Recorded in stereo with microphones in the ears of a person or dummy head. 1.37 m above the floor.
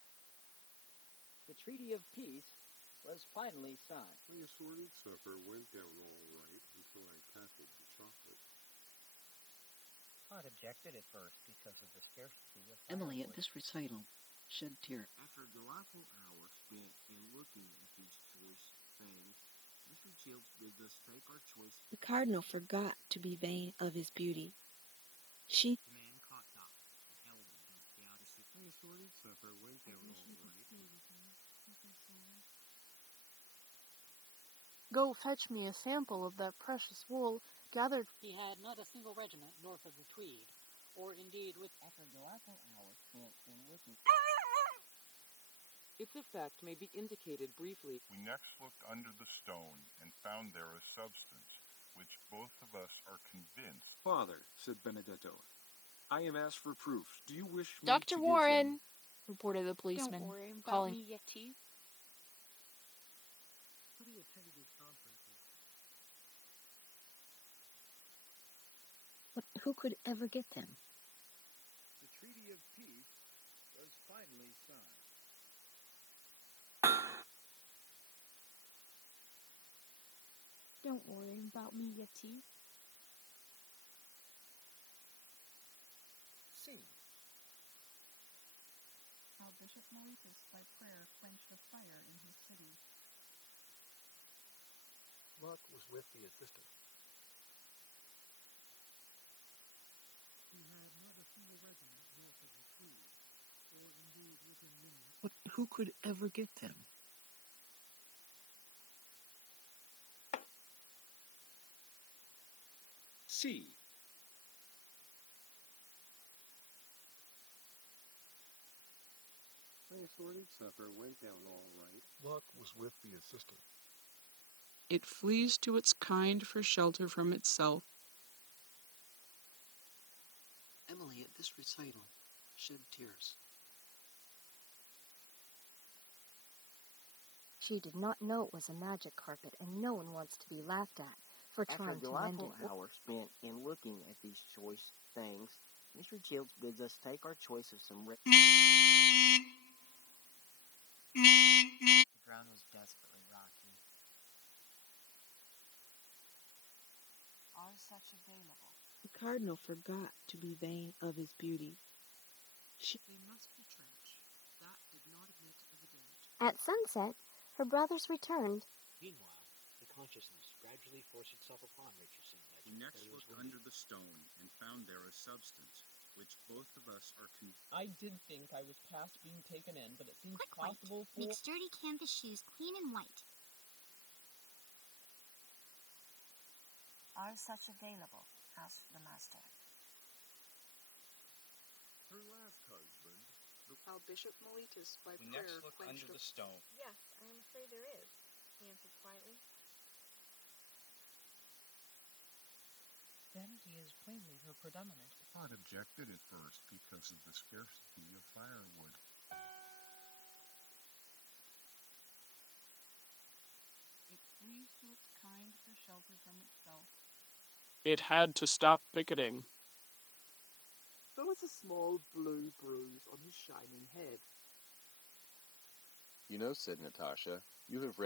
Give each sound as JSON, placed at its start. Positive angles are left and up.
{"t": 1.5, "sound": "a man speaking", "side_deg": 35}
{"t": 4.3, "sound": "a man speaking", "side_deg": -70}
{"t": 10.3, "sound": "a man speaking", "side_deg": -10}
{"t": 12.9, "sound": "a man speaking", "side_deg": -5}
{"t": 15.2, "sound": "a man speaking", "side_deg": -60}
{"t": 21.9, "sound": "a woman speaking", "side_deg": -30}
{"t": 25.9, "sound": "a man speaking", "side_deg": -50}
{"t": 28.5, "sound": "a man speaking", "side_deg": -45}
{"t": 29.9, "sound": "a woman speaking", "side_deg": 65}
{"t": 34.9, "sound": "a woman speaking", "side_deg": -20}
{"t": 38.2, "sound": "a man speaking", "side_deg": -25}
{"t": 41.8, "sound": "a man speaking", "side_deg": -30}
{"t": 44.1, "sound": "a dog barking", "side_deg": -50}
{"t": 46.0, "sound": "a woman speaking", "side_deg": 5}
{"t": 48.1, "sound": "a man speaking", "side_deg": -10}
{"t": 54.0, "sound": "a man speaking", "side_deg": 70}
{"t": 57.9, "sound": "a woman speaking", "side_deg": 0}
{"t": 60.0, "sound": "a woman speaking", "side_deg": 5}
{"t": 64.0, "sound": "a man speaking", "side_deg": 10}
{"t": 69.4, "sound": "a man speaking", "side_deg": 15}
{"t": 72.0, "sound": "a man speaking", "side_deg": -45}
{"t": 76.8, "sound": "hammering", "side_deg": -15}
{"t": 80.8, "sound": "a woman speaking", "side_deg": 60}
{"t": 86.5, "sound": "a man speaking", "side_deg": -20}
{"t": 89.4, "sound": "a woman speaking", "side_deg": -70}
{"t": 95.4, "sound": "a man speaking", "side_deg": 55}
{"t": 100.5, "sound": "a man speaking", "side_deg": -80}
{"t": 105.2, "sound": "a man speaking", "side_deg": -45}
{"t": 110.3, "sound": "chopping", "side_deg": 40}
{"t": 113.3, "sound": "a man speaking", "side_deg": 60}
{"t": 119.9, "sound": "a man speaking", "side_deg": -80}
{"t": 122.2, "sound": "a man speaking", "side_deg": -65}
{"t": 124.9, "sound": "a woman speaking", "side_deg": -75}
{"t": 130.9, "sound": "a man speaking", "side_deg": 75}
{"t": 137.6, "sound": "a woman speaking", "side_deg": -20}
{"t": 141.7, "sound": "a man speaking", "side_deg": 20}
{"t": 148.3, "sound": "a car horn", "side_deg": 55}
{"t": 152.1, "sound": "a man speaking", "side_deg": 80}
{"t": 157.5, "sound": "a woman speaking", "side_deg": 20}
{"t": 159.0, "sound": "a woman speaking", "side_deg": 35}
{"t": 163.1, "sound": "a woman speaking", "side_deg": -80}
{"t": 166.4, "sound": "a woman speaking", "side_deg": 20}
{"t": 169.0, "sound": "a man speaking", "side_deg": -35}
{"t": 172.7, "sound": "a man speaking", "side_deg": -75}
{"t": 177.7, "sound": "a woman speaking", "side_deg": -35}
{"t": 180.3, "sound": "a woman speaking", "side_deg": -65}
{"t": 187.2, "sound": "a woman speaking", "side_deg": -10}
{"t": 192.1, "sound": "a man speaking", "side_deg": -15}
{"t": 193.9, "sound": "a woman speaking", "side_deg": 90}
{"t": 195.2, "sound": "a man speaking", "side_deg": 55}
{"t": 196.7, "sound": "a woman speaking", "side_deg": 5}
{"t": 203.3, "sound": "a woman speaking", "side_deg": -5}
{"t": 205.3, "sound": "a man speaking", "side_deg": -80}
{"t": 209.3, "sound": "a piano", "side_deg": -40}
{"t": 214.1, "sound": "a woman speaking", "side_deg": -5}
{"t": 217.8, "sound": "a woman speaking", "side_deg": 0}
{"t": 221.2, "sound": "a woman speaking", "side_deg": 60}
{"t": 226.3, "sound": "a man speaking", "side_deg": 20}